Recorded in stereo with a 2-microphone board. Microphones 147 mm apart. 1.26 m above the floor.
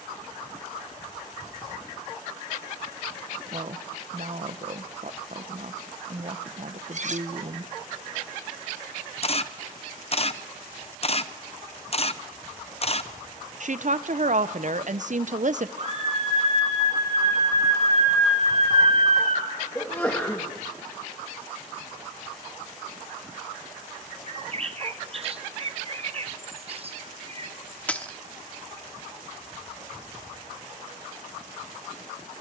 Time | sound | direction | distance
3.5 | a woman speaking | 55° right (ahead or behind) | 0.9 m
6.9 | cutlery clinking | 55° right (ahead or behind) | 0.7 m
9.2 | a camera shutter | 45° left (ahead or behind) | 0.6 m
13.6 | a woman speaking | 55° right (ahead or behind) | 0.7 m
15.8 | a scream | 50° right (ahead or behind) | 6.5 m
19.8 | a sneeze | 15° left (ahead or behind) | 1.9 m
24.3 | a bird | 40° right (ahead or behind) | 0.6 m
27.9 | a dropped coin | 10° left (ahead or behind) | 0.8 m